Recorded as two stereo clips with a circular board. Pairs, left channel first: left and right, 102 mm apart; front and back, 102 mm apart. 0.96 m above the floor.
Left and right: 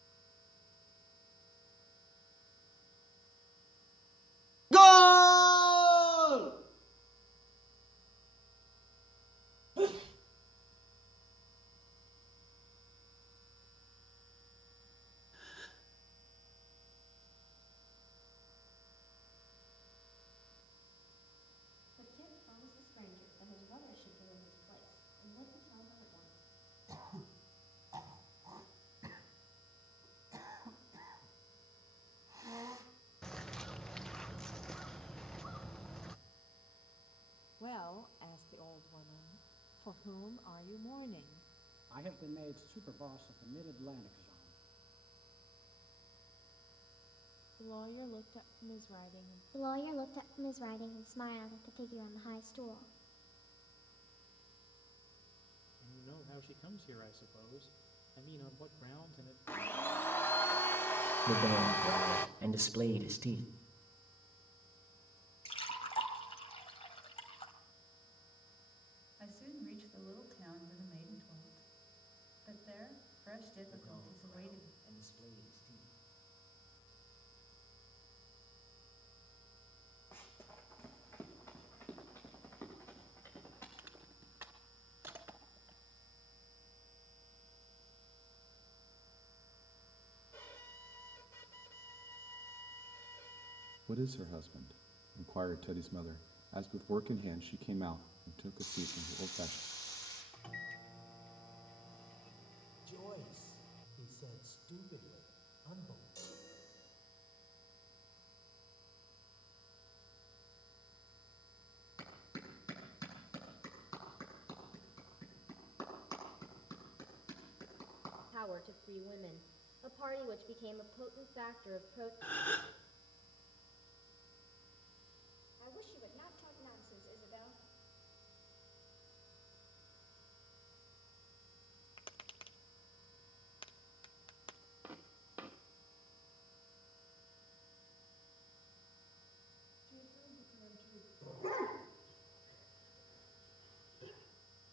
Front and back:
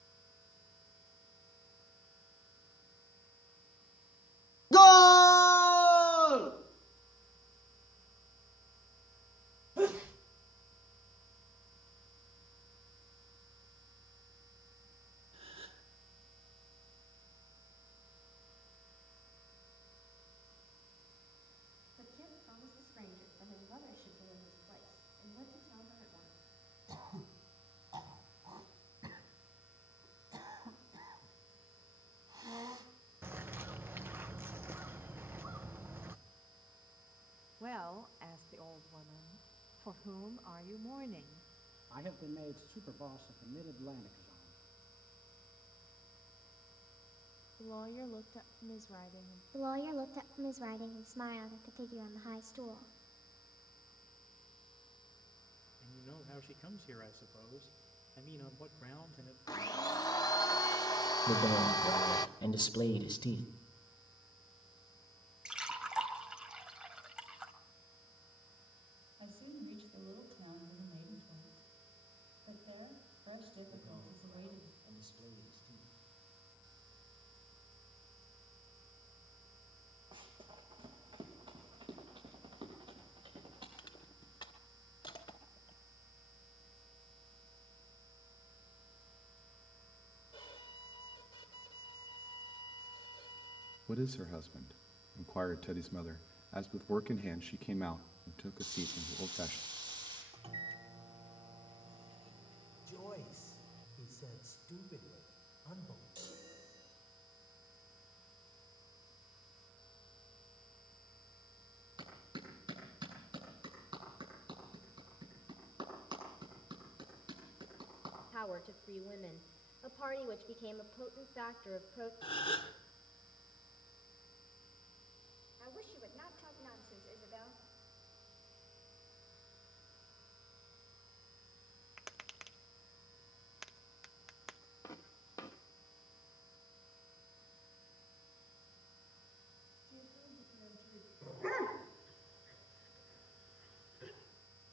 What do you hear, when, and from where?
4.7 s a shout: 15° right, 0.6 m; by 6.6 s 80° left, 1.5 m
9.8 s a sneeze: 115° right, 0.5 m
15.3 s a gasp: straight behind, 1.1 m
22.0 s a woman speaking: 120° left, 6.5 m
26.9 s throat clearing: 140° right, 1.8 m
33.2 s a bird: 165° left, 0.7 m
37.6 s a woman speaking: 110° left, 0.9 m
41.9 s a man speaking: 150° right, 1.2 m
47.6 s a woman speaking: 55° left, 0.9 m
49.5 s a woman speaking: 130° left, 1.4 m
55.8 s a man speaking: 65° left, 1.5 m
59.5 s a blender: 30° left, 0.8 m
61.3 s a man speaking: 30° right, 1.9 m
65.5 s a splash: 100° left, 1.9 m
69.2 s a woman speaking: 175° right, 5 m
73.7 s a man speaking: 155° left, 4.5 m
80.1 s running footsteps: 155° left, 3 m
83.8 s crushing: 25° right, 1.9 m
90.3 s a violin: 30° left, 2.5 m
93.9 s a man speaking: 75° right, 0.6 m
98.6 s frying: 140° left, 5.5 m
100.3 s a microwave: 170° left, 1.6 m
102.9 s a man speaking: 60° left, 4 m
106.2 s a chime: 145° left, 1.9 m
112.0 s a clap: 145° left, 8 m
118.3 s a woman speaking: 70° right, 1.2 m
122.2 s a gasp: 20° left, 1.1 m
125.6 s a woman speaking: 110° left, 4 m
132.0 s tapping: 95° left, 0.7 m
134.8 s footsteps: 30° right, 1.2 m
139.9 s a woman speaking: 125° left, 5 m
141.2 s a dog barking: 100° left, 5 m